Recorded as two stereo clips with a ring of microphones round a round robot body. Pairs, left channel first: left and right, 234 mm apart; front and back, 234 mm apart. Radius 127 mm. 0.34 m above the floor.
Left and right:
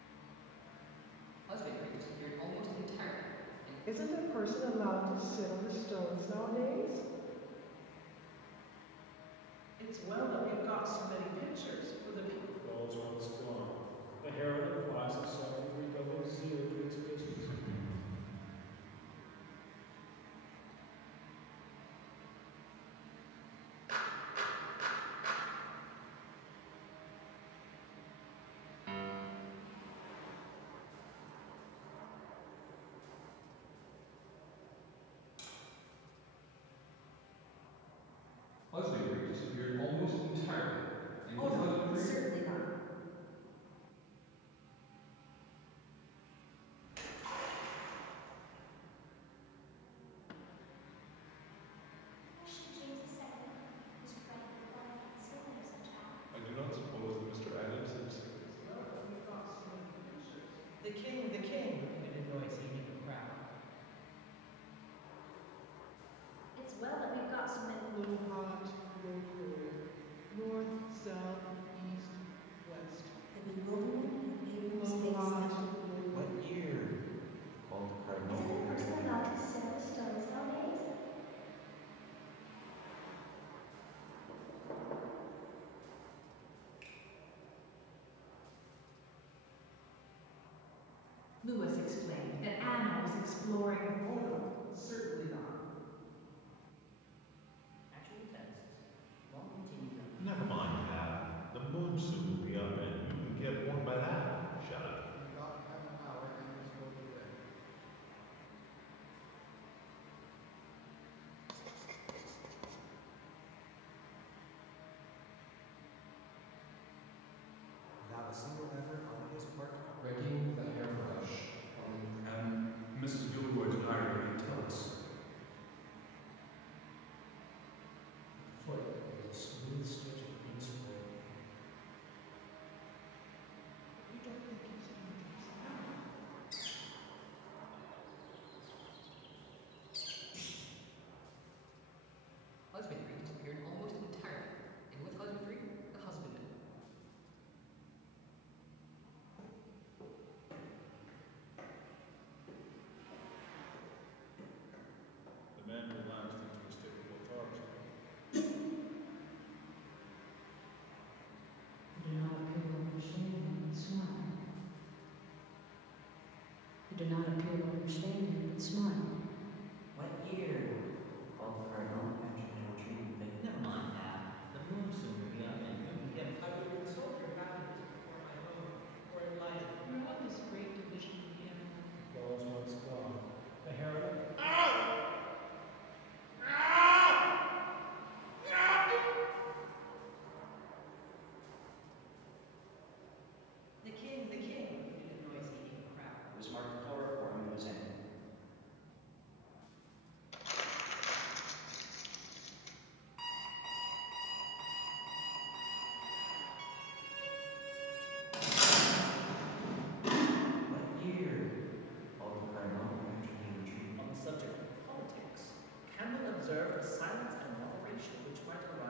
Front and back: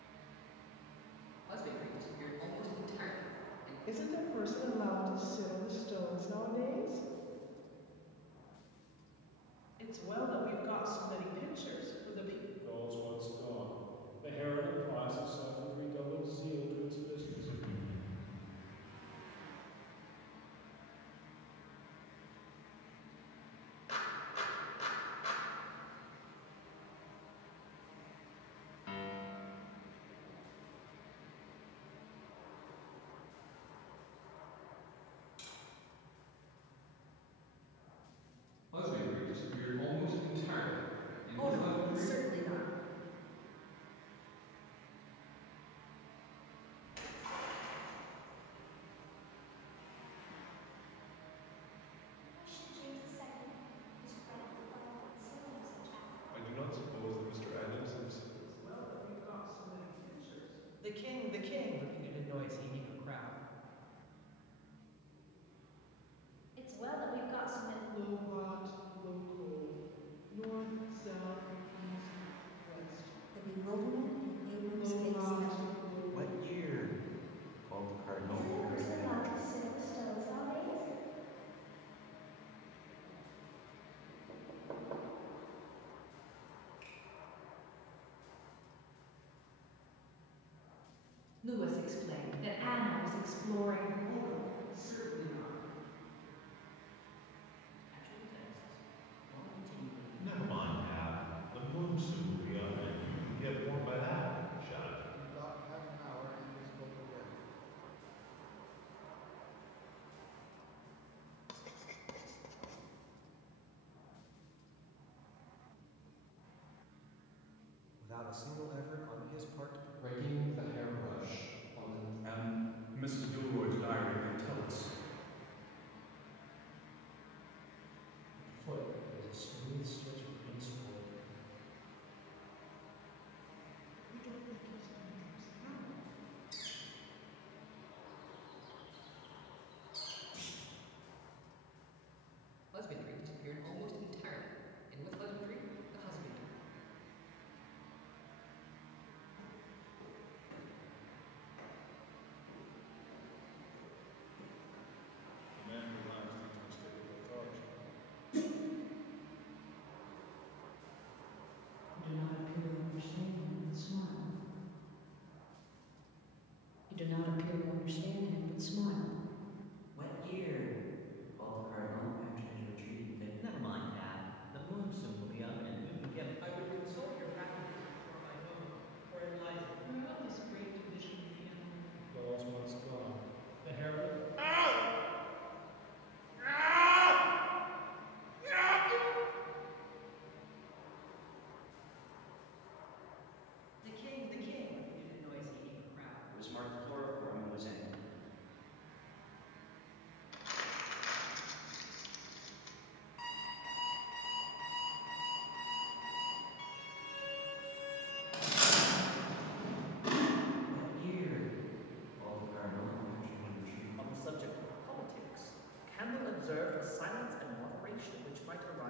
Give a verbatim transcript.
Isn't a person allowed to sit on the stones nowadays? It's well that we've got so many pictures for the people. Well transcribed. The hero and the prize have suffered redoubled zeal for explicitity. Husbandry disappeared almost entirely. Oh English no, husbandry. certainly not. Perhaps James the Second was rather fond of sailors in chapel. I do not suppose that Mister Adams himself. It's well that we've got so many pictures. The king, the king, repeated a noisy, eager crowd. It's well that we've got so many. Blow hot, blow cold. North, south, east, west. The bewilderment in Abram's blow face hot, melted. Blow what cold. Year? Called the cardinal. Isn't a person allowed to sit on the stones nowadays? Lewis explained that Anna was exploring. Oh no, certainly not. Actual texts, long continually. Never mind, Hap. The moon soon will be up, and you can get warm by that, shouted he. We've got half an hour and the stove is ready. Without a single effort on his part. Regging the hairbrush on the. And Mister Gilroy's diary may tell us. At the foot, there was a smooth stretch of greensward. We don't think he's doing this. No. Husbandry disappeared almost entirely. And with husbandry, the husbander. The man who lacks the unmistakable authority. You do not appear to understand him, but smile. You do not appear to understand him, but smile. What year? Called the cardinal after his retreat. But never mind, Hap. The moon soon will be up, and you can get. I would consult your habits before I go, for it lies. Whereof this great division began. Well transcribed. The hero. Ah! The king, the king, repeated a noisy, eager crowd. It was marked chloroform was ended. What year? Called the cardinal after his retreat. On the subject of politics, Campbell observed a silence and moderation which might arise.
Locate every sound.
1.5 s a man speaking: 25° right, 2.5 m
3.9 s a woman speaking: 20° left, 0.9 m
9.8 s a woman speaking: 50° right, 1.9 m
12.5 s a man speaking: 60° left, 1.6 m
17.2 s laughter: 35° left, 1.0 m
23.9 s a clap: 50° right, 1.0 m
28.9 s a piano: 40° right, 0.6 m
35.4 s tapping: 20° left, 1.7 m
38.7 s a man speaking: 25° left, 2 m
41.4 s a woman speaking: 95° left, 1.4 m
46.8 s a splash: 45° right, 2.5 m
52.3 s a woman speaking: 100° left, 2 m
56.3 s a man speaking: 40° right, 1.6 m
58.3 s a woman speaking: 95° left, 1.6 m
60.8 s a woman speaking: 135° right, 1.1 m
66.6 s a woman speaking: 65° left, 1.6 m
67.9 s a woman speaking: 5° right, 0.9 m
73.3 s a woman speaking: 115° right, 1.3 m
74.7 s a woman speaking: 15° right, 1.6 m
76.1 s a man speaking: 65° right, 1.0 m
78.3 s a woman speaking: 65° left, 2 m
84.1 s knocking: 130° left, 1.0 m
86.8 s a finger snap: 5° right, 2 m
91.4 s a woman speaking: 120° left, 2 m
94.0 s a woman speaking: 15° left, 2.5 m
97.9 s a man speaking: 15° left, 1.7 m
100.2 s a man speaking: 45° left, 1.3 m
105.1 s a man speaking: 135° right, 0.9 m
111.5 s writing: 40° right, 0.5 m
118.0 s a man speaking: 150° right, 0.9 m
120.0 s a man speaking: 70° right, 1.5 m
122.2 s a man speaking: 105° left, 1.4 m
128.4 s a man speaking: 115° left, 1.6 m
134.0 s a woman speaking: 35° left, 1.5 m
136.5 s a bird: 60° left, 0.9 m
140.3 s a clunk: 40° left, 2 m
142.7 s a man speaking: 175° right, 1.2 m
149.4 s footsteps: 10° left, 2.5 m; by 155.4 s 40° left, 5 m
155.6 s a man speaking: 45° right, 1.2 m
158.3 s a whoosh: 55° left, 0.9 m
161.9 s a woman speaking: 25° left, 1.9 m
166.9 s a woman speaking: 25° right, 1.2 m
169.9 s a man speaking: 15° right, 1.9 m
173.4 s a man speaking: 70° right, 0.9 m
176.4 s a woman speaking: 95° left, 2 m
179.8 s a woman speaking: 45° left, 1.7 m
182.0 s a man speaking: 160° right, 1.0 m
184.4 s a scream: 115° right, 0.9 m
188.9 s a violin: 35° right, 1.3 m
193.8 s a woman speaking: 35° right, 2.5 m
196.3 s a man speaking: 20° right, 2.5 m
200.3 s crumpling: 30° left, 0.6 m
203.2 s an alarm clock: straight ahead, 1.9 m
206.6 s a violin: 35° right, 0.9 m
208.3 s chewing: 50° left, 1.5 m
210.7 s a man speaking: 5° left, 2.5 m
214.0 s a man speaking: 75° right, 1.6 m